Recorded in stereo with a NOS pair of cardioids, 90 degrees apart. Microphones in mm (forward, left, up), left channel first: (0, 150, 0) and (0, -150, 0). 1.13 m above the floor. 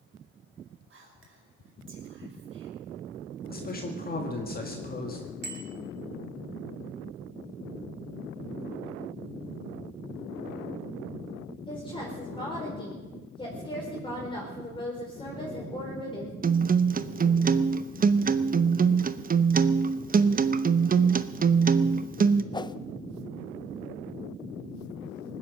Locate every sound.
0.9 s whispering: 45° right, 6 m
3.5 s a man speaking: 30° left, 2 m
5.4 s a bicycle bell: 35° right, 4.5 m
11.7 s a woman speaking: 15° left, 4.5 m
16.4 s a guitar: 30° right, 0.8 m
22.5 s a whoosh: 15° left, 0.6 m